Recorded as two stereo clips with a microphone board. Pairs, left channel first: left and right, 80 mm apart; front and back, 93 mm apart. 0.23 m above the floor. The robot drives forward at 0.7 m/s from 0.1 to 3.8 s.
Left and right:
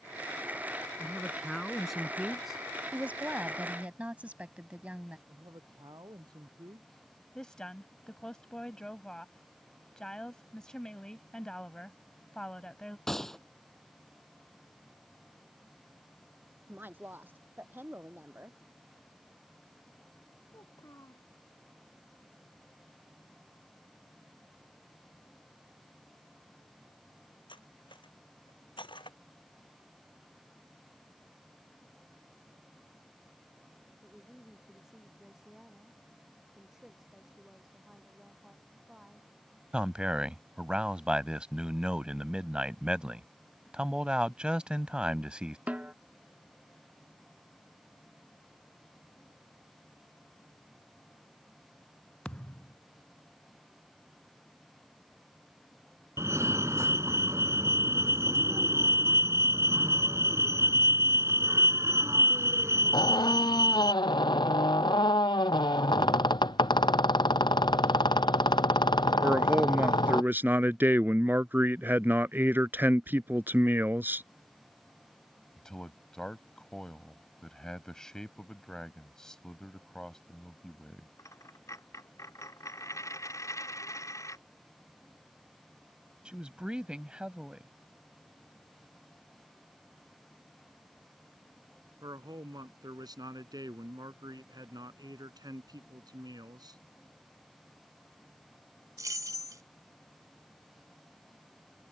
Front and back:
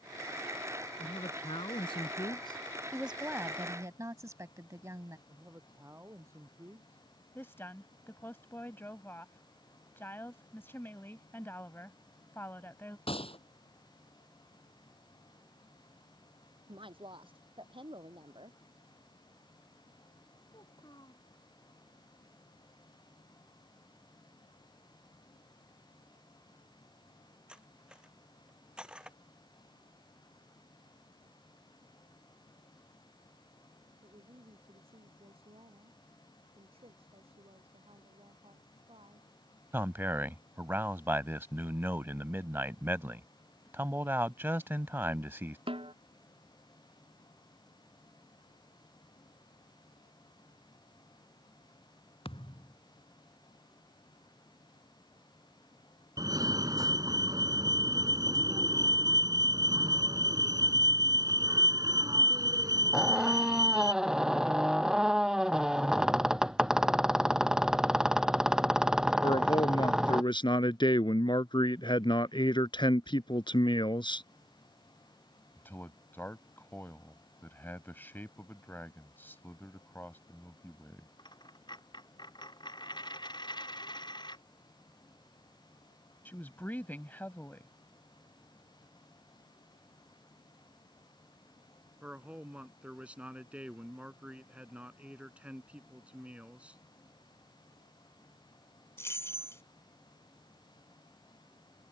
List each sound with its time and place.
1.0 s a man speaking: 5° right
2.9 s a woman speaking: 100° right; by 5.2 s 150° right
5.3 s a man speaking: 120° right
7.3 s a woman speaking: 20° left
13.1 s a gunshot: 5° left
16.7 s a woman speaking: 155° right
20.5 s a child speaking: 40° left
27.5 s cutlery clinking: 100° left
34.0 s a woman speaking: 175° right
39.7 s a man speaking: 150° right
45.7 s a snare drum: 165° right
52.2 s a thud: 15° left
56.2 s a fire alarm: 140° right
62.9 s a squeak: 95° left
69.2 s a man speaking: 25° right
75.6 s a man speaking: 20° left
81.2 s a dropped coin: 40° left
86.2 s a woman speaking: 35° right
92.0 s a man speaking: 105° right
99.0 s keys jangling: 55° right